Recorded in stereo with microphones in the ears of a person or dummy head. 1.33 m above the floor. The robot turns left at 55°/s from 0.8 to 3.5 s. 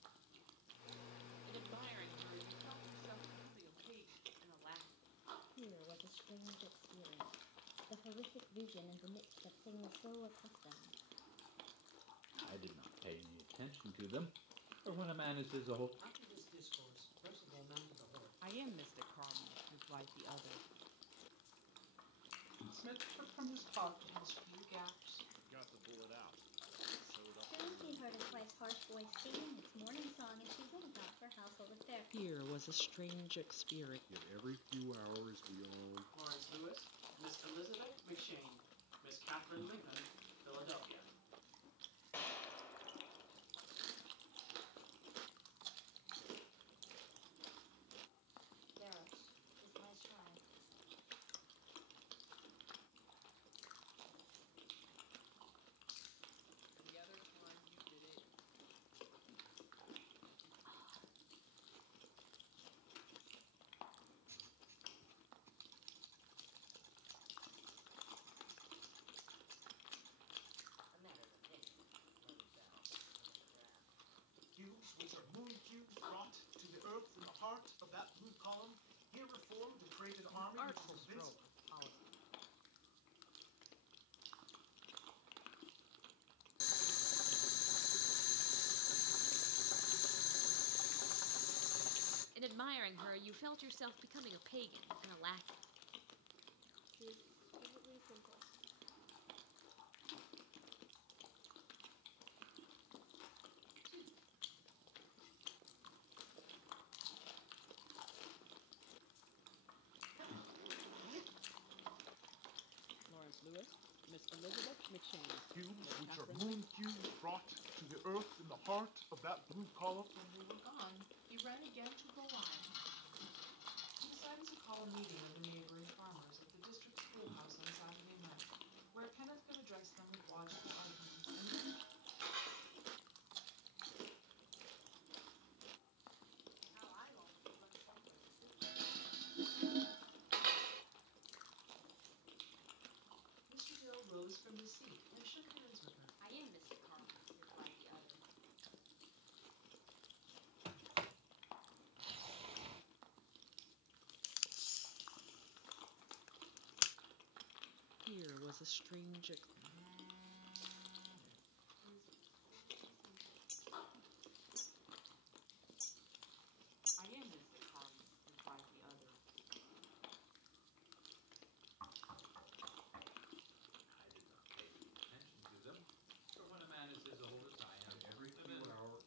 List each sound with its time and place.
1.5 s a woman speaking: 25° right, 2.5 m; by 4.9 s 140° right, 2.5 m
5.6 s a woman speaking: 25° left (ahead or behind), 1.8 m
12.4 s a man speaking: 25° right (ahead or behind), 1.2 m
16.0 s a man speaking: 50° right (ahead or behind), 5 m
18.4 s a woman speaking: 40° right (ahead or behind), 0.9 m
22.7 s a woman speaking: 40° right (ahead or behind), 5.5 m
24.0 s a woman speaking: 90° right, 9.5 m
25.4 s a man speaking: 50° right (ahead or behind), 1.5 m
27.5 s a woman speaking: 35° left (ahead or behind), 3.5 m
32.1 s a woman speaking: 30° left (ahead or behind), 0.6 m
34.1 s a man speaking: 50° right (ahead or behind), 0.7 m
36.1 s a woman speaking: 80° right, 8.5 m
42.1 s a gunshot: 10° left (ahead or behind), 2.5 m
48.8 s a woman speaking: 65° right (ahead or behind), 6.5 m
51.1 s dripping: 55° left (ahead or behind), 0.9 m
56.8 s a woman speaking: 45° left (ahead or behind), 3 m
60.6 s whispering: 10° right (ahead or behind), 1.3 m
64.3 s writing: 10° right (ahead or behind), 0.8 m
65.6 s scissors: 15° right (ahead or behind), 1.3 m
70.9 s a woman speaking: 30° right (ahead or behind), 6.5 m
74.6 s a man speaking: 75° right (ahead or behind), 5.5 m
80.3 s a man speaking: 70° left (ahead or behind), 2.0 m
86.6 s boiling: 70° left (ahead or behind), 1.9 m
92.3 s a woman speaking: 65° right (ahead or behind), 0.9 m
97.0 s a woman speaking: 30° right (ahead or behind), 4 m
103.8 s a woman speaking: 70° right (ahead or behind), 5.5 m
110.2 s a zipper: 35° right (ahead or behind), 1.3 m
113.1 s a woman speaking: 25° left (ahead or behind), 0.9 m
115.5 s a man speaking: 10° right (ahead or behind), 1.4 m
120.1 s a woman speaking: 60° right (ahead or behind), 4 m
122.3 s dripping: 65° left (ahead or behind), 3.5 m
124.0 s a woman speaking: 90° right, 7.5 m
130.5 s dishes clattering: 60° right (ahead or behind), 5.5 m
136.6 s a woman speaking: 80° right, 9.5 m
138.6 s dishes clattering: 45° right (ahead or behind), 0.9 m
143.5 s a woman speaking: 70° right (ahead or behind), 7 m
146.2 s a woman speaking: 60° right (ahead or behind), 4 m
150.7 s a sliding door: 25° right (ahead or behind), 0.7 m
154.2 s tape being pulled: 70° left (ahead or behind), 0.6 m
158.1 s a woman speaking: 50° right (ahead or behind), 0.6 m
159.6 s a phone buzzing: 40° right (ahead or behind), 1.3 m
161.8 s a woman speaking: 85° right, 8.5 m
163.5 s hammering: centre (ahead or behind), 0.7 m
167.0 s a woman speaking: 10° right (ahead or behind), 4 m
171.8 s knocking: 80° right, 9 m
173.9 s a man speaking: 75° right (ahead or behind), 5 m
177.8 s a man speaking: 70° right (ahead or behind), 5 m